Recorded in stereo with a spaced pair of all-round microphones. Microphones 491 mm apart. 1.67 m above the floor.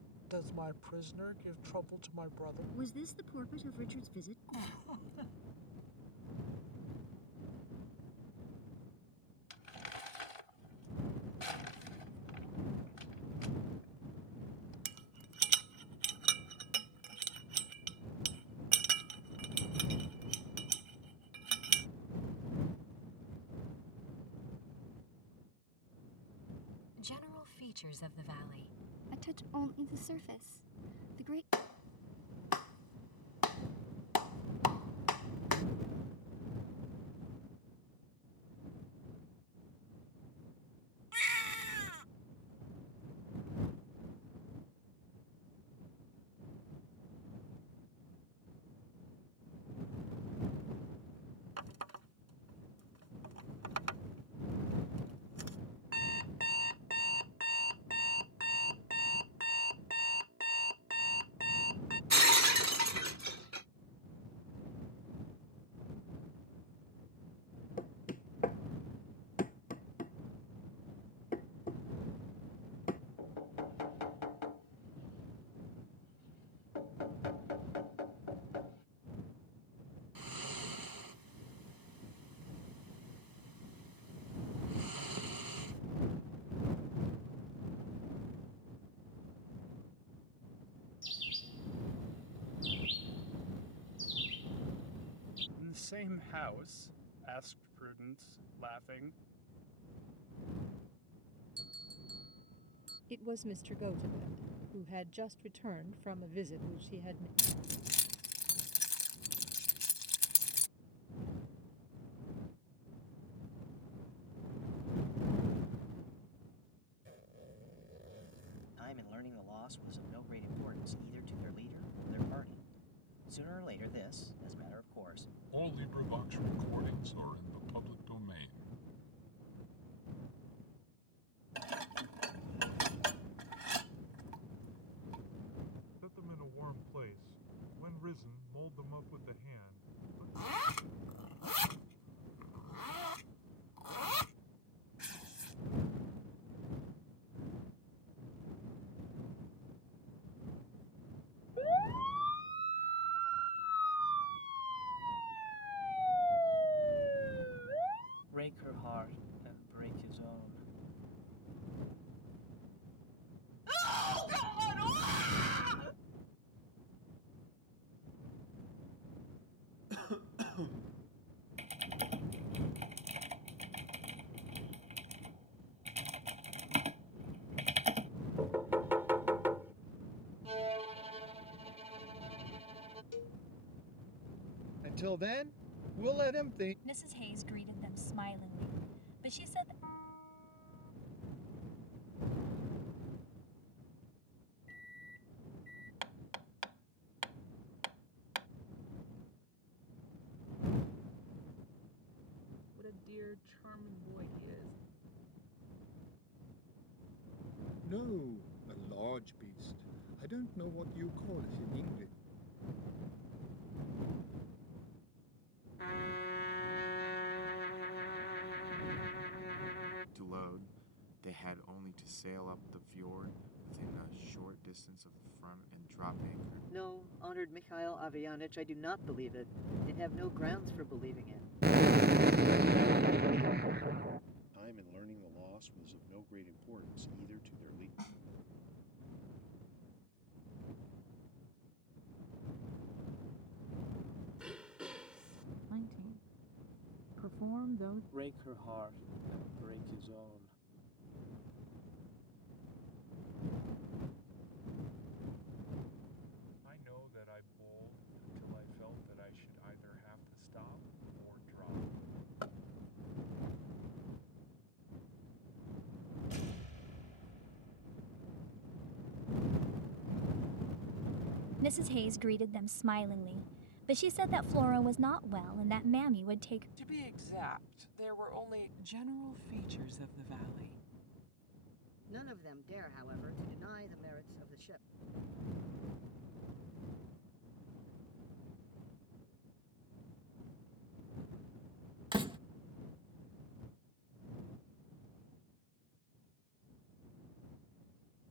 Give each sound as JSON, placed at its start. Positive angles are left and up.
{"t": 0.3, "sound": "a woman speaking", "side_deg": -85}
{"t": 2.7, "sound": "a woman speaking", "side_deg": 25}
{"t": 4.5, "sound": "a giggle", "side_deg": 65}
{"t": 9.5, "sound": "crumpling", "side_deg": 85}
{"t": 14.8, "sound": "a rattle", "side_deg": -70}
{"t": 27.0, "sound": "a woman speaking", "side_deg": 45}
{"t": 29.1, "sound": "a woman speaking", "side_deg": -45}
{"t": 31.5, "sound": "a clap", "side_deg": 45}
{"t": 41.1, "sound": "a baby crying", "side_deg": -35}
{"t": 51.6, "sound": "a running tap", "side_deg": -30}
{"t": 55.9, "sound": "an alarm clock", "side_deg": -25}
{"t": 62.1, "sound": "breaking glass", "side_deg": -35}
{"t": 67.8, "sound": "knocking", "side_deg": 15}
{"t": 73.2, "sound": "knocking", "side_deg": 70}
{"t": 80.2, "sound": "snoring", "side_deg": -45}
{"t": 91.0, "sound": "a bird", "side_deg": 45}
{"t": 95.6, "sound": "a man speaking", "side_deg": -90}
{"t": 101.6, "sound": "a bell", "side_deg": -55}
{"t": 103.1, "sound": "a woman speaking", "side_deg": -15}
{"t": 107.4, "sound": "keys jangling", "side_deg": 55}
{"t": 117.0, "sound": "a zipper", "side_deg": -25}
{"t": 118.8, "sound": "a man speaking", "side_deg": 70}
{"t": 125.5, "sound": "a man speaking", "side_deg": 55}
{"t": 131.6, "sound": "dishes clattering", "side_deg": -60}
{"t": 136.0, "sound": "a man speaking", "side_deg": -40}
{"t": 140.3, "sound": "a zipper", "side_deg": 40}
{"t": 145.0, "sound": "tearing paper", "side_deg": 55}
{"t": 151.6, "sound": "a siren", "side_deg": 15}
{"t": 158.3, "sound": "a man speaking", "side_deg": 75}
{"t": 163.7, "sound": "a scream", "side_deg": -65}
{"t": 169.9, "sound": "a cough", "side_deg": -30}
{"t": 171.6, "sound": "typing on a keyboard", "side_deg": -15}
{"t": 178.4, "sound": "knocking", "side_deg": -5}
{"t": 180.4, "sound": "a violin", "side_deg": -10}
{"t": 183.1, "sound": "a cowbell", "side_deg": 40}
{"t": 184.8, "sound": "a woman speaking", "side_deg": -20}
{"t": 186.8, "sound": "a woman speaking", "side_deg": 50}
{"t": 189.8, "sound": "a piano", "side_deg": 75}
{"t": 194.7, "sound": "a microwave", "side_deg": 45}
{"t": 196.0, "sound": "hammering", "side_deg": -60}
{"t": 202.8, "sound": "a woman speaking", "side_deg": -30}
{"t": 207.8, "sound": "a man speaking", "side_deg": 25}
{"t": 215.8, "sound": "a trumpet", "side_deg": 20}
{"t": 220.2, "sound": "a man speaking", "side_deg": -40}
{"t": 226.7, "sound": "a man speaking", "side_deg": 5}
{"t": 231.6, "sound": "an explosion", "side_deg": -20}
{"t": 234.5, "sound": "a man speaking", "side_deg": -15}
{"t": 238.0, "sound": "a snare drum", "side_deg": 75}
{"t": 244.4, "sound": "throat clearing", "side_deg": 0}
{"t": 245.7, "sound": "a woman speaking", "side_deg": -40}
{"t": 248.1, "sound": "a man speaking", "side_deg": -10}
{"t": 256.6, "sound": "a man speaking", "side_deg": -70}
{"t": 262.4, "sound": "knocking", "side_deg": 75}
{"t": 266.3, "sound": "an explosion", "side_deg": -75}
{"t": 271.6, "sound": "a woman speaking", "side_deg": -75}
{"t": 276.8, "sound": "a woman speaking", "side_deg": 85}
{"t": 278.8, "sound": "a woman speaking", "side_deg": -50}
{"t": 282.1, "sound": "a man speaking", "side_deg": -30}
{"t": 292.1, "sound": "a door slam", "side_deg": -10}